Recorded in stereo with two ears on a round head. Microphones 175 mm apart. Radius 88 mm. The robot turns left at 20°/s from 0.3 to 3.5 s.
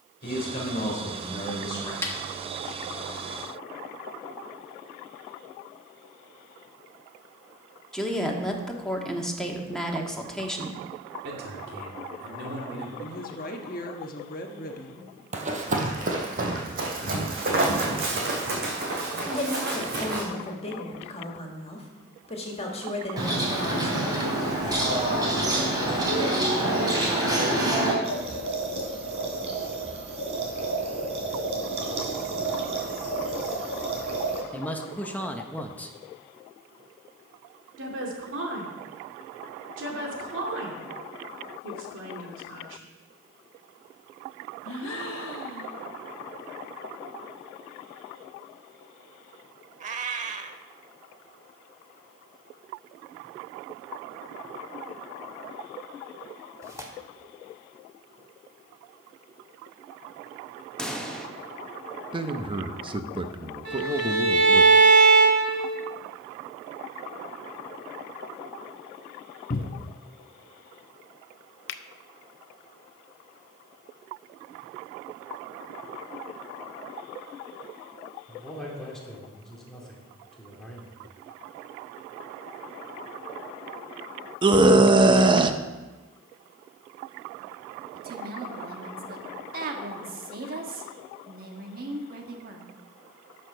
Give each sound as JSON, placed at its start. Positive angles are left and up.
{"t": 0.2, "sound": "a man speaking", "azimuth_deg": 55, "distance_m": 3.5}
{"t": 2.0, "sound": "a snare drum", "side_deg": 10, "distance_m": 1.2}
{"t": 7.9, "sound": "a woman speaking", "side_deg": 5, "distance_m": 1.6}
{"t": 11.2, "sound": "a man speaking", "side_deg": -50, "distance_m": 2.5}
{"t": 13.0, "sound": "a woman speaking", "side_deg": 45, "distance_m": 1.2}
{"t": 15.3, "sound": "running footsteps", "side_deg": -35, "distance_m": 1.6}
{"t": 19.3, "sound": "a woman speaking", "side_deg": 30, "distance_m": 1.9}
{"t": 23.2, "sound": "a bird", "side_deg": -20, "distance_m": 2.5}
{"t": 28.0, "sound": "boiling", "side_deg": -30, "distance_m": 2.5}
{"t": 34.5, "sound": "a man speaking", "side_deg": 10, "distance_m": 0.8}
{"t": 37.8, "sound": "a woman speaking", "side_deg": -65, "distance_m": 2.5}
{"t": 44.6, "sound": "a gasp", "side_deg": 70, "distance_m": 1.3}
{"t": 49.8, "sound": "a cat meowing", "side_deg": -40, "distance_m": 0.9}
{"t": 56.6, "sound": "tearing paper", "side_deg": -15, "distance_m": 1.5}
{"t": 60.8, "sound": "a pop", "side_deg": 5, "distance_m": 1.1}
{"t": 62.1, "sound": "a man speaking", "side_deg": -25, "distance_m": 0.8}
{"t": 63.6, "sound": "a violin", "side_deg": -55, "distance_m": 3.5}
{"t": 69.5, "sound": "a cupboard door", "side_deg": 40, "distance_m": 0.5}
{"t": 71.7, "sound": "a finger snap", "side_deg": 60, "distance_m": 0.6}
{"t": 78.3, "sound": "a man speaking", "side_deg": 5, "distance_m": 2.0}
{"t": 84.4, "sound": "a scream", "side_deg": -25, "distance_m": 0.8}
{"t": 87.9, "sound": "a woman speaking", "side_deg": -45, "distance_m": 1.5}